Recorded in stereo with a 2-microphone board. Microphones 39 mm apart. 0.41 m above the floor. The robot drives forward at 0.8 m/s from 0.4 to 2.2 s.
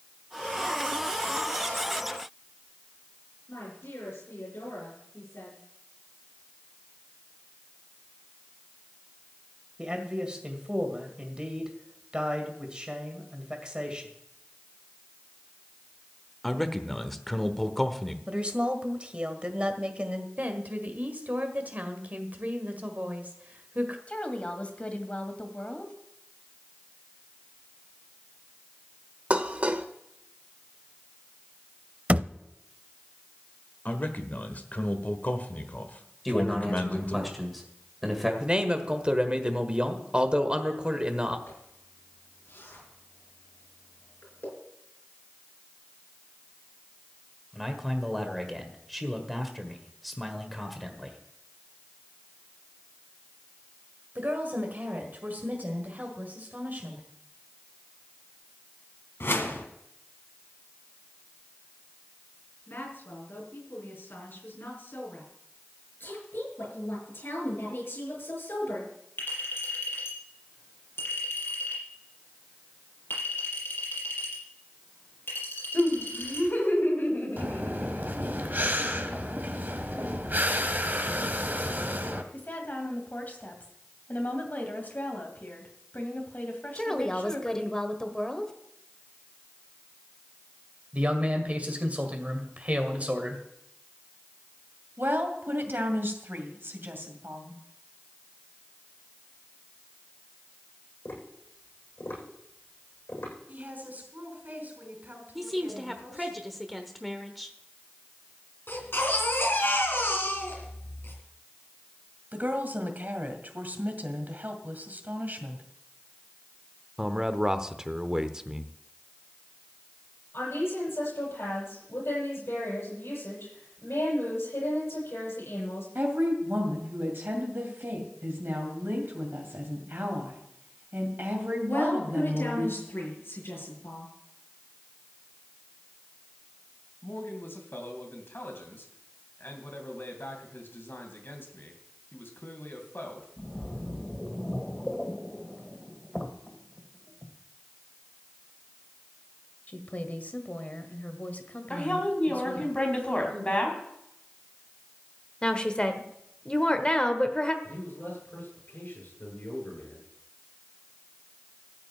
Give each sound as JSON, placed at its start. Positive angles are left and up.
{"t": 3.5, "sound": "a woman speaking", "side_deg": 80, "distance_m": 7.0}
{"t": 9.8, "sound": "a man speaking", "side_deg": -20, "distance_m": 2.0}
{"t": 16.4, "sound": "a man speaking", "side_deg": 5, "distance_m": 1.0}
{"t": 18.3, "sound": "a woman speaking", "side_deg": -30, "distance_m": 1.5}
{"t": 20.4, "sound": "a woman speaking", "side_deg": -45, "distance_m": 1.7}
{"t": 24.1, "sound": "a woman speaking", "side_deg": 35, "distance_m": 2.0}
{"t": 29.3, "sound": "dishes clattering", "side_deg": -35, "distance_m": 0.8}
{"t": 32.1, "sound": "a thud", "side_deg": -35, "distance_m": 0.6}
{"t": 33.9, "sound": "a man speaking", "side_deg": 45, "distance_m": 1.4}
{"t": 36.2, "sound": "a man speaking", "side_deg": 0, "distance_m": 2.0}
{"t": 38.4, "sound": "a man speaking", "side_deg": -25, "distance_m": 1.4}
{"t": 41.5, "sound": "a zipper", "side_deg": 75, "distance_m": 6.0}
{"t": 47.5, "sound": "a man speaking", "side_deg": 0, "distance_m": 1.7}
{"t": 54.1, "sound": "a woman speaking", "side_deg": -50, "distance_m": 2.0}
{"t": 59.2, "sound": "a whoosh", "side_deg": 80, "distance_m": 1.7}
{"t": 62.7, "sound": "a woman speaking", "side_deg": 65, "distance_m": 5.0}
{"t": 66.0, "sound": "a woman speaking", "side_deg": 65, "distance_m": 6.5}
{"t": 69.2, "sound": "a clink", "side_deg": 70, "distance_m": 5.5}
{"t": 75.7, "sound": "laughter", "side_deg": 55, "distance_m": 3.5}
{"t": 77.4, "sound": "breathing", "side_deg": -55, "distance_m": 1.3}
{"t": 82.3, "sound": "a woman speaking", "side_deg": 45, "distance_m": 3.0}
{"t": 86.8, "sound": "a woman speaking", "side_deg": 20, "distance_m": 1.5}
{"t": 90.9, "sound": "a man speaking", "side_deg": -35, "distance_m": 2.0}
{"t": 95.0, "sound": "a woman speaking", "side_deg": -65, "distance_m": 2.5}
{"t": 101.0, "sound": "tapping", "side_deg": 65, "distance_m": 9.0}
{"t": 103.5, "sound": "a woman speaking", "side_deg": -50, "distance_m": 5.0}
{"t": 105.3, "sound": "a woman speaking", "side_deg": 0, "distance_m": 0.9}
{"t": 108.7, "sound": "a baby crying", "side_deg": 65, "distance_m": 3.5}
{"t": 112.3, "sound": "a woman speaking", "side_deg": -50, "distance_m": 1.9}
{"t": 117.0, "sound": "a man speaking", "side_deg": -15, "distance_m": 0.7}
{"t": 120.3, "sound": "a woman speaking", "side_deg": 80, "distance_m": 9.0}
{"t": 126.0, "sound": "a woman speaking", "side_deg": -60, "distance_m": 2.5}
{"t": 131.7, "sound": "a woman speaking", "side_deg": 65, "distance_m": 6.5}
{"t": 137.0, "sound": "a man speaking", "side_deg": 65, "distance_m": 3.0}
{"t": 143.4, "sound": "a splash", "side_deg": 15, "distance_m": 1.9}
{"t": 149.7, "sound": "a woman speaking", "side_deg": 45, "distance_m": 1.5}
{"t": 151.7, "sound": "a woman speaking", "side_deg": 30, "distance_m": 3.5}
{"t": 155.4, "sound": "a woman speaking", "side_deg": 25, "distance_m": 1.3}
{"t": 157.6, "sound": "a man speaking", "side_deg": 60, "distance_m": 8.0}